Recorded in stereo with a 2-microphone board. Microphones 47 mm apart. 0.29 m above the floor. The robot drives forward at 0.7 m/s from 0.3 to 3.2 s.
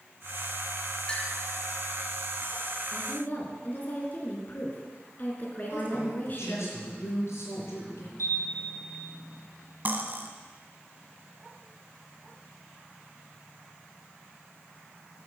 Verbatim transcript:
I don't know, because I didn't improve. I have the great generation. Chess with a blue soldier.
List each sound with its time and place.
1.1 s a clink: 15° left (ahead or behind), 2.5 m; by 1.3 s 20° left (ahead or behind), 2 m
2.9 s a woman speaking: 40° left (ahead or behind), 3.5 m
5.7 s a man speaking: 75° left (ahead or behind), 6 m
8.2 s a chime: 75° left (ahead or behind), 3.5 m
9.8 s cutlery clinking: 40° right (ahead or behind), 1.4 m